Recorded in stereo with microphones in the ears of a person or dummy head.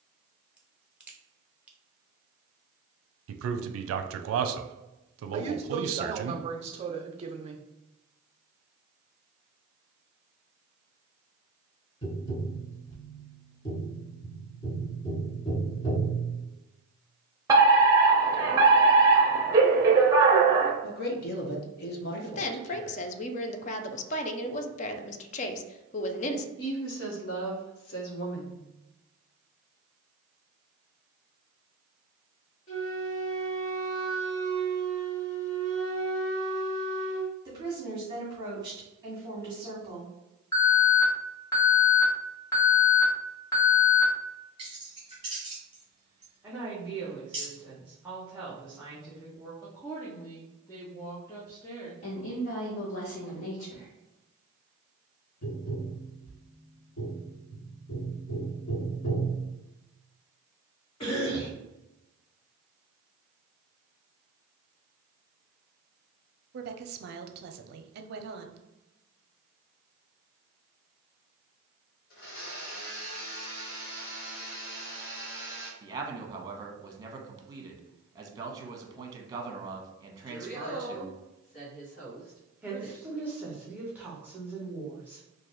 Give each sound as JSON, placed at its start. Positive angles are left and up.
{"t": 0.6, "sound": "a crack", "side_deg": -5, "distance_m": 0.6}
{"t": 3.3, "sound": "a man speaking", "side_deg": -85, "distance_m": 0.5}
{"t": 5.3, "sound": "a woman speaking", "side_deg": -25, "distance_m": 0.5}
{"t": 12.0, "sound": "tapping", "side_deg": 30, "distance_m": 1.3}
{"t": 17.5, "sound": "a fire alarm", "side_deg": -20, "distance_m": 0.7}
{"t": 20.8, "sound": "a man speaking", "side_deg": 60, "distance_m": 0.9}
{"t": 22.2, "sound": "a woman speaking", "side_deg": 45, "distance_m": 0.5}
{"t": 26.6, "sound": "a woman speaking", "side_deg": 80, "distance_m": 1.3}
{"t": 32.7, "sound": "a flute", "side_deg": 45, "distance_m": 1.1}
{"t": 37.5, "sound": "a woman speaking", "side_deg": -15, "distance_m": 1.8}
{"t": 40.5, "sound": "an alarm", "side_deg": 25, "distance_m": 1.6}
{"t": 44.6, "sound": "keys jangling", "side_deg": -20, "distance_m": 1.6}
{"t": 46.4, "sound": "a woman speaking", "side_deg": -5, "distance_m": 1.2}
{"t": 49.6, "sound": "a woman speaking", "side_deg": 25, "distance_m": 0.8}
{"t": 52.0, "sound": "a woman speaking", "side_deg": 55, "distance_m": 1.0}
{"t": 55.4, "sound": "tapping", "side_deg": 65, "distance_m": 1.4}
{"t": 61.0, "sound": "a cough", "side_deg": 40, "distance_m": 1.6}
{"t": 66.5, "sound": "a woman speaking", "side_deg": -55, "distance_m": 0.5}
{"t": 72.1, "sound": "a blender", "side_deg": 70, "distance_m": 0.9}
{"t": 75.8, "sound": "a man speaking", "side_deg": -20, "distance_m": 1.0}
{"t": 80.3, "sound": "a woman speaking", "side_deg": 55, "distance_m": 1.7}
{"t": 82.6, "sound": "a woman speaking", "side_deg": 0, "distance_m": 1.1}